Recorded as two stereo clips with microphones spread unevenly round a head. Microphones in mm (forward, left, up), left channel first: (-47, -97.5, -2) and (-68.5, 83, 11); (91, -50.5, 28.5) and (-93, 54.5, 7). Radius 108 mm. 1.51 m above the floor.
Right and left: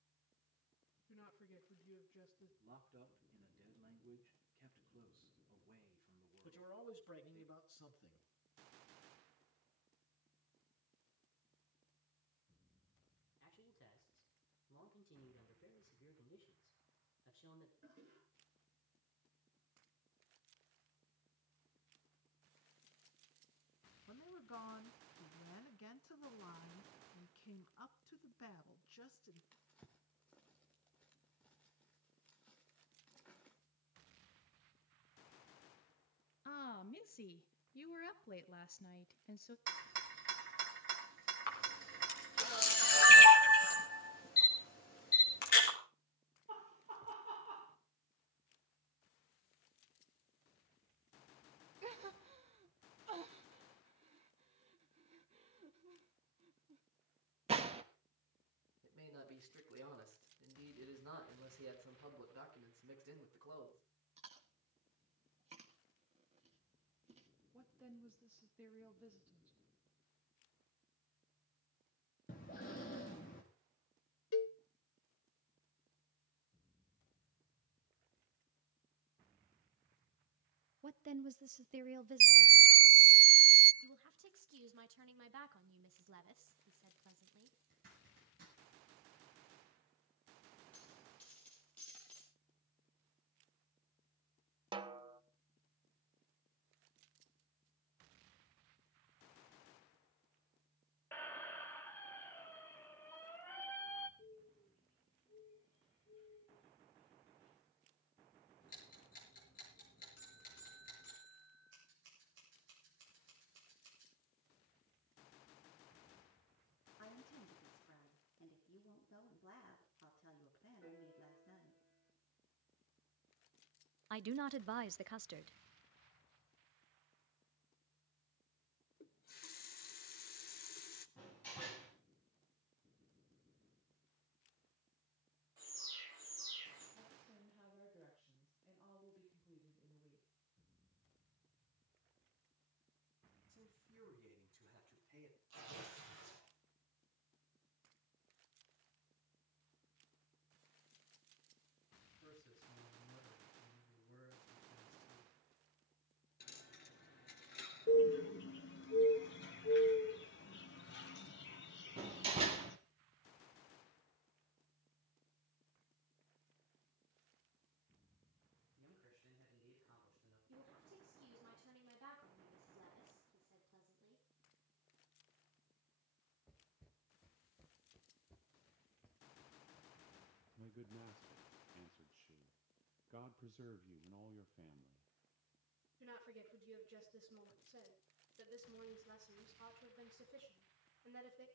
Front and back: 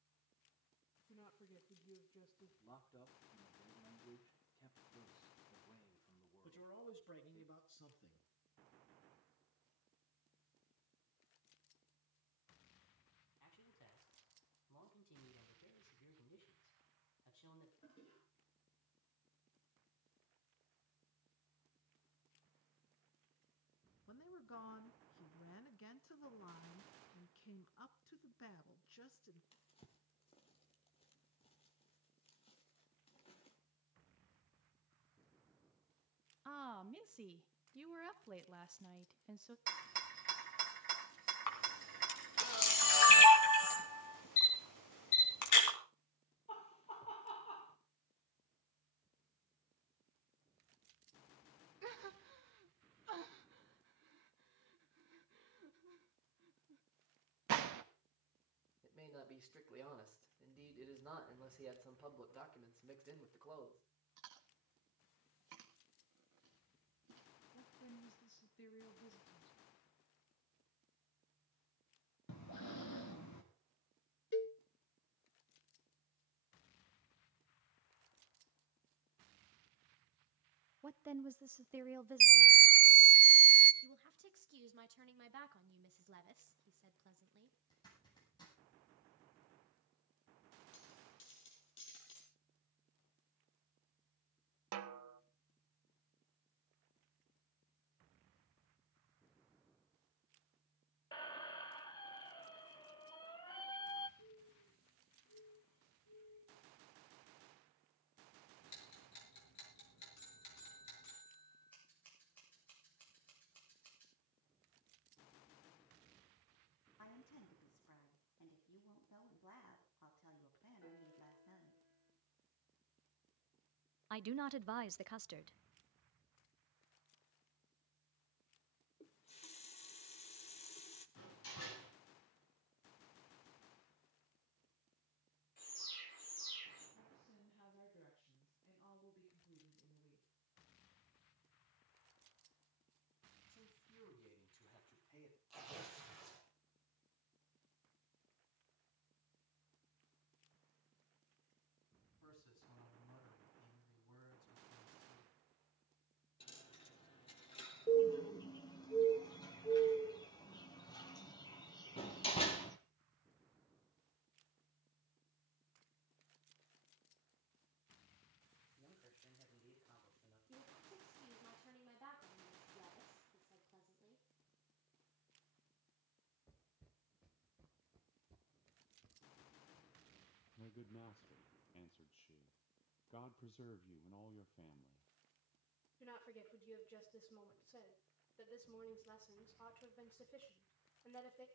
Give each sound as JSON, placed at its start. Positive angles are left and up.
{"t": 1.1, "sound": "a woman speaking", "azimuth_deg": -100, "distance_m": 2.0}
{"t": 2.6, "sound": "a man speaking", "azimuth_deg": 45, "distance_m": 3.0}
{"t": 6.4, "sound": "a man speaking", "azimuth_deg": -70, "distance_m": 3.0}
{"t": 13.4, "sound": "a man speaking", "azimuth_deg": -35, "distance_m": 3.5}
{"t": 17.8, "sound": "a toilet flushing", "azimuth_deg": 35, "distance_m": 8.5}
{"t": 24.1, "sound": "a woman speaking", "azimuth_deg": -60, "distance_m": 1.1}
{"t": 29.5, "sound": "a drawer", "azimuth_deg": 5, "distance_m": 1.3}
{"t": 36.5, "sound": "a woman speaking", "azimuth_deg": -120, "distance_m": 1.0}
{"t": 39.7, "sound": "a rattle", "azimuth_deg": 95, "distance_m": 2.5}
{"t": 41.5, "sound": "a camera shutter", "azimuth_deg": -30, "distance_m": 2.5}
{"t": 46.5, "sound": "laughter", "azimuth_deg": 35, "distance_m": 1.6}
{"t": 51.8, "sound": "a gasp", "azimuth_deg": 130, "distance_m": 1.0}
{"t": 57.5, "sound": "a gunshot", "azimuth_deg": 150, "distance_m": 1.4}
{"t": 58.8, "sound": "a man speaking", "azimuth_deg": 65, "distance_m": 5.0}
{"t": 64.2, "sound": "chewing", "azimuth_deg": 150, "distance_m": 2.0}
{"t": 67.5, "sound": "a woman speaking", "azimuth_deg": 15, "distance_m": 2.5}
{"t": 72.3, "sound": "breathing", "azimuth_deg": -25, "distance_m": 2.0}
{"t": 74.3, "sound": "a cowbell", "azimuth_deg": -70, "distance_m": 0.5}
{"t": 80.8, "sound": "a woman speaking", "azimuth_deg": 65, "distance_m": 0.5}
{"t": 82.2, "sound": "a scream", "azimuth_deg": 90, "distance_m": 1.0}
{"t": 83.8, "sound": "a woman speaking", "azimuth_deg": 105, "distance_m": 1.7}
{"t": 87.7, "sound": "a zipper", "azimuth_deg": 40, "distance_m": 8.5}
{"t": 90.7, "sound": "a dropped coin", "azimuth_deg": 5, "distance_m": 4.0}
{"t": 94.7, "sound": "a snare drum", "azimuth_deg": 165, "distance_m": 0.9}
{"t": 101.1, "sound": "a squeak", "azimuth_deg": -5, "distance_m": 1.0}
{"t": 104.2, "sound": "a bird", "azimuth_deg": -15, "distance_m": 9.0}
{"t": 108.6, "sound": "ticking", "azimuth_deg": -25, "distance_m": 6.5}
{"t": 110.2, "sound": "a buzzer", "azimuth_deg": -35, "distance_m": 7.5}
{"t": 111.7, "sound": "scissors", "azimuth_deg": 55, "distance_m": 8.0}
{"t": 117.0, "sound": "a woman speaking", "azimuth_deg": -40, "distance_m": 3.5}
{"t": 120.8, "sound": "a piano", "azimuth_deg": 10, "distance_m": 7.0}
{"t": 124.1, "sound": "a woman speaking", "azimuth_deg": 120, "distance_m": 0.5}
{"t": 129.0, "sound": "a running tap", "azimuth_deg": -70, "distance_m": 0.7}
{"t": 131.2, "sound": "a door slam", "azimuth_deg": 0, "distance_m": 8.5}
{"t": 135.6, "sound": "an alarm", "azimuth_deg": 25, "distance_m": 8.0}
{"t": 136.9, "sound": "a woman speaking", "azimuth_deg": 10, "distance_m": 5.0}
{"t": 143.5, "sound": "a man speaking", "azimuth_deg": 40, "distance_m": 9.0}
{"t": 145.5, "sound": "tearing paper", "azimuth_deg": 60, "distance_m": 8.0}
{"t": 152.2, "sound": "a man speaking", "azimuth_deg": -35, "distance_m": 9.5}
{"t": 156.4, "sound": "a dropped coin", "azimuth_deg": -80, "distance_m": 2.0}
{"t": 157.9, "sound": "a bird", "azimuth_deg": -105, "distance_m": 1.0}
{"t": 162.0, "sound": "a door slam", "azimuth_deg": 35, "distance_m": 1.9}
{"t": 168.8, "sound": "a man speaking", "azimuth_deg": 60, "distance_m": 7.0}
{"t": 170.5, "sound": "a woman speaking", "azimuth_deg": 65, "distance_m": 5.0}
{"t": 176.5, "sound": "footsteps", "azimuth_deg": 15, "distance_m": 1.6}
{"t": 180.6, "sound": "a man speaking", "azimuth_deg": 35, "distance_m": 0.7}
{"t": 186.0, "sound": "a woman speaking", "azimuth_deg": 50, "distance_m": 6.0}